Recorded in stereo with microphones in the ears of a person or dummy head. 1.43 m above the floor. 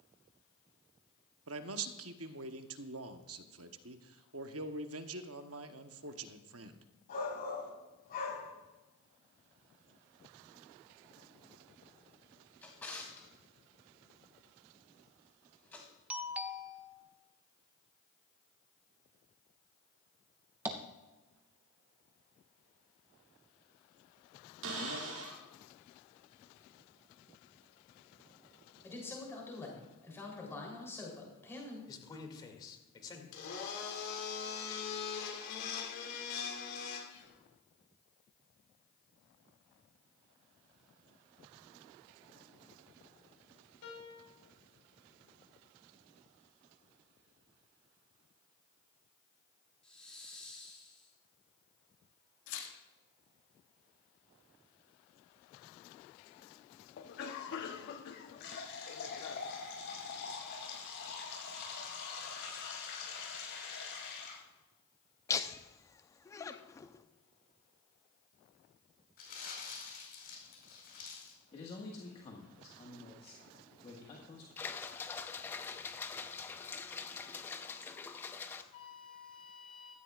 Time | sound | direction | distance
1.5 | a man speaking | 75° right (ahead or behind) | 1.0 m
7.1 | a shout | 55° left (ahead or behind) | 4.5 m
12.6 | a drawer | 10° left (ahead or behind) | 2 m
16.1 | a doorbell | 10° right (ahead or behind) | 0.7 m
20.6 | tapping | 15° right (ahead or behind) | 0.9 m
24.6 | a cupboard door | 70° right (ahead or behind) | 2.5 m
28.8 | a man speaking | 15° left (ahead or behind) | 3.5 m
31.9 | a man speaking | 25° left (ahead or behind) | 2.5 m
33.3 | a blender | 60° left (ahead or behind) | 3.5 m
37.1 | whispering | 65° left (ahead or behind) | 6.5 m
43.8 | a piano | 75° left (ahead or behind) | 4.5 m
49.8 | a hiss | 5° left (ahead or behind) | 2.5 m
52.5 | tearing paper | 70° left (ahead or behind) | 1.9 m
57.0 | a cough | 65° left (ahead or behind) | 1.0 m
58.4 | a running tap | 70° left (ahead or behind) | 6 m
65.3 | laughter | 15° left (ahead or behind) | 0.7 m
69.2 | crumpling | 55° left (ahead or behind) | 5 m
71.5 | a man speaking | 30° left (ahead or behind) | 1.7 m
74.6 | a splash | 10° left (ahead or behind) | 0.8 m
78.7 | a flute | 40° left (ahead or behind) | 2.5 m